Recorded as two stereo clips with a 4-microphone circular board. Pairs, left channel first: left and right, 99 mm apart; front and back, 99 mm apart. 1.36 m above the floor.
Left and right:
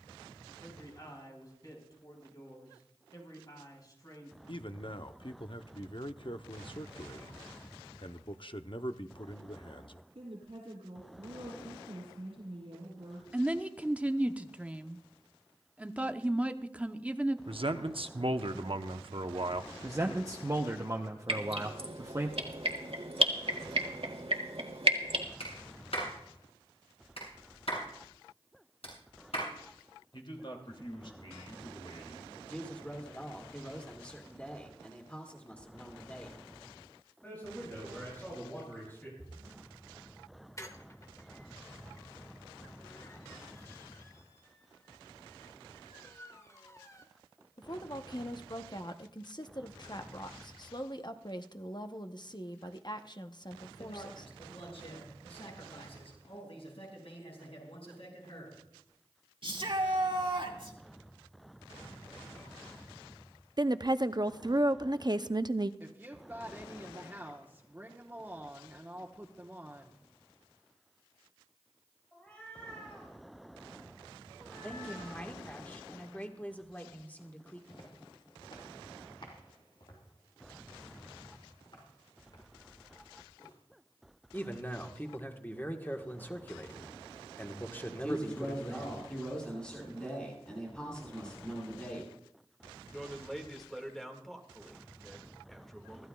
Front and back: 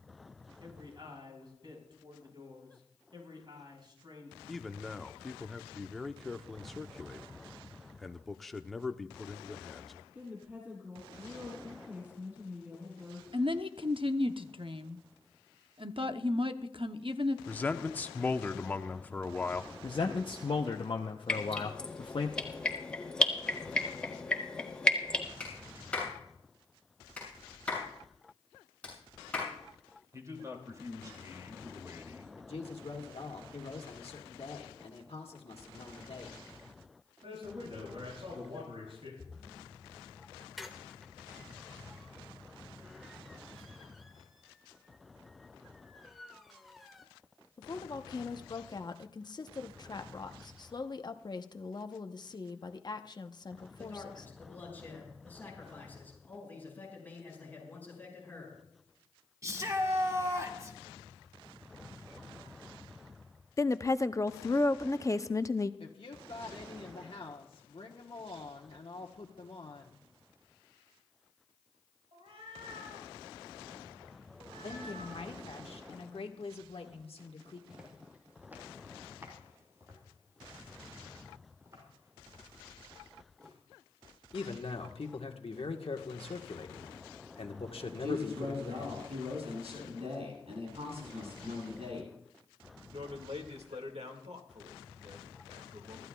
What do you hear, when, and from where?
0.6 s a man speaking: 140° left, 5 m
4.5 s a man speaking: 90° left, 0.7 m
10.2 s a woman speaking: 105° right, 8.5 m
13.3 s a woman speaking: 165° right, 0.7 m
17.5 s a man speaking: 70° right, 0.8 m
19.8 s a man speaking: 35° right, 0.8 m
21.3 s dripping: 80° right, 1.5 m
25.4 s a clap: 80° left, 7.5 m
30.1 s a man speaking: 120° left, 2.5 m
32.4 s a woman speaking: 10° left, 1.9 m
37.2 s a man speaking: 165° left, 8 m
39.2 s a splash: 75° right, 1.8 m
40.6 s a squeak: 90° left, 1.1 m
47.6 s a woman speaking: 45° left, 0.9 m
53.8 s a man speaking: 70° left, 6 m
59.4 s a shout: 120° right, 2 m
63.6 s a woman speaking: 55° right, 0.6 m
65.8 s a woman speaking: 20° right, 1.1 m
72.1 s a cat meowing: 165° left, 5 m
74.6 s a woman speaking: 15° left, 1.5 m
77.7 s footsteps: 100° left, 2.5 m; by 83.5 s 130° left, 7 m
84.3 s a man speaking: 20° left, 1.4 m
87.9 s a woman speaking: 170° left, 8.5 m
92.9 s a man speaking: 175° left, 2.0 m